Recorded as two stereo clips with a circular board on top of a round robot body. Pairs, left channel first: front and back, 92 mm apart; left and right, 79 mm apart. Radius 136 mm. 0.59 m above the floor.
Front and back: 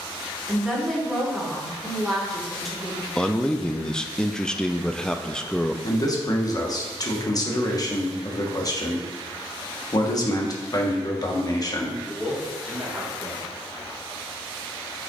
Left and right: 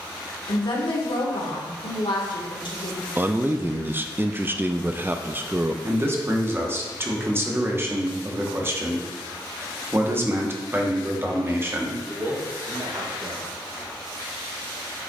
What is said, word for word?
And then they broke off and laughed into the on leaving this interesting but hapless girl. And this brings us to a consideration of the question, what is meant by Negro domination?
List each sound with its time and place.
0.5 s a woman speaking: 90° left, 1.9 m
3.2 s a man speaking: 70° right, 0.6 m
5.8 s a man speaking: 35° right, 1.4 m
12.1 s a man speaking: 100° right, 3 m